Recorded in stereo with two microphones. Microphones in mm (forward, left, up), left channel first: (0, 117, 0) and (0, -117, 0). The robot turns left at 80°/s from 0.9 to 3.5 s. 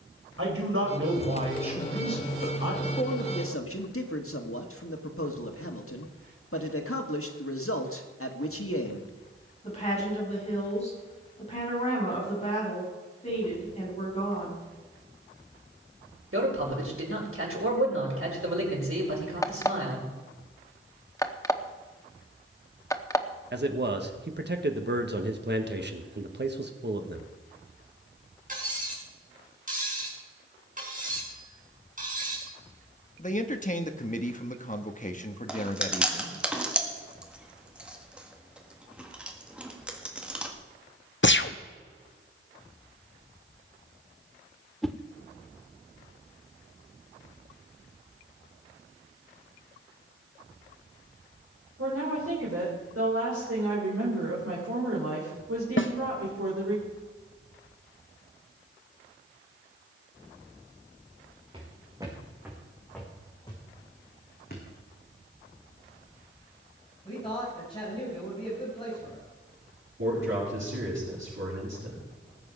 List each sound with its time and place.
0.4 s a man speaking: 110° right, 4 m; by 2.7 s 105° left, 4 m
2.8 s a man speaking: 160° left, 1.6 m; by 9.1 s 105° left, 1.6 m
9.6 s a woman speaking: 30° left (ahead or behind), 6.5 m
16.3 s a man speaking: 65° right (ahead or behind), 4 m
19.4 s an alarm clock: 15° left (ahead or behind), 0.7 m
23.5 s a man speaking: 50° right (ahead or behind), 1.4 m
28.5 s cutlery clinking: 35° right (ahead or behind), 6 m
33.2 s a man speaking: 35° left (ahead or behind), 1.1 m
35.5 s chewing: 5° right (ahead or behind), 1.6 m
41.2 s a gunshot: 55° left (ahead or behind), 0.6 m
44.8 s a whoosh: centre (ahead or behind), 0.7 m
51.8 s a woman speaking: 75° right (ahead or behind), 3.5 m
55.8 s a snare drum: 60° left (ahead or behind), 1.2 m
61.5 s footsteps: 25° right (ahead or behind), 4.5 m; by 64.8 s 45° left (ahead or behind), 4 m
67.0 s a man speaking: 20° left (ahead or behind), 5 m
70.0 s a man speaking: 60° right (ahead or behind), 7 m